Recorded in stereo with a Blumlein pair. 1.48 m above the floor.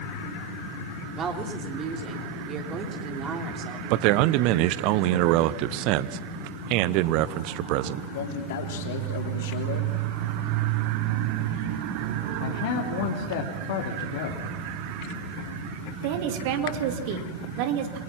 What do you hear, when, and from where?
1.2 s a woman speaking: 25° right, 3.5 m
3.9 s a man speaking: 40° right, 0.8 m
8.1 s a man speaking: 55° left, 3 m
12.4 s a man speaking: 50° left, 2.5 m
16.0 s a woman speaking: 45° right, 2.5 m